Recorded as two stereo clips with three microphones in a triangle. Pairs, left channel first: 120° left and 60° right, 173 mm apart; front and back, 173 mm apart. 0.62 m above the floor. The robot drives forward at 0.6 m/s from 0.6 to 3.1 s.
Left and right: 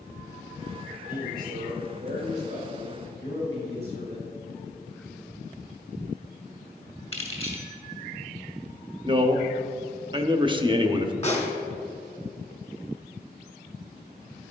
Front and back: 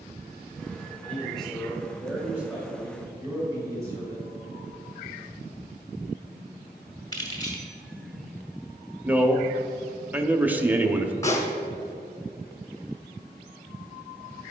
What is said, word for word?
Dear sir, very respectfully, your immediate servant. No, I never see anyone as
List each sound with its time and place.
1.0 s a man speaking: 80° right, 3 m; by 4.3 s 110° right, 3 m
7.1 s keys jangling: 70° left, 1.9 m
9.1 s a man speaking: 105° right, 0.6 m
11.2 s a snare drum: 75° left, 1.8 m